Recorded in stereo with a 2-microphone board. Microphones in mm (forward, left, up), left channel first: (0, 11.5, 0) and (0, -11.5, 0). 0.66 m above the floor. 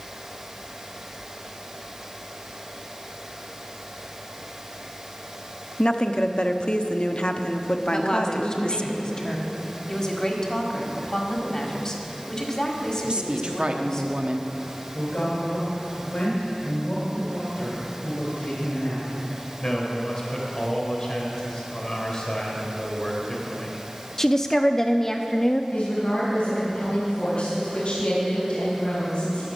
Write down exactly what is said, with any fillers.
Nothing could have better pleased the new inhabitant of Woodbine Cottage. It was his turn. He was a great talker upon little matters, which exactly suited his speech frightens the woman. Will God when and what will water will take him an act? No, we must put all the chances on our side and will work differently. She discovered that in the afternoon, his regard was a compelling force with which she had lived and grown since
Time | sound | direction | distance
5.8 | a woman speaking | 45° left (ahead or behind) | 0.7 m
7.9 | a woman speaking | 30° left (ahead or behind) | 1.4 m
9.9 | a woman speaking | 30° left (ahead or behind) | 1.6 m
13.0 | a woman speaking | 50° right (ahead or behind) | 0.9 m
14.9 | a man speaking | 75° left (ahead or behind) | 3.5 m
19.6 | a man speaking | 30° left (ahead or behind) | 3 m
24.2 | a woman speaking | 25° left (ahead or behind) | 0.5 m
25.7 | a woman speaking | 65° left (ahead or behind) | 3.5 m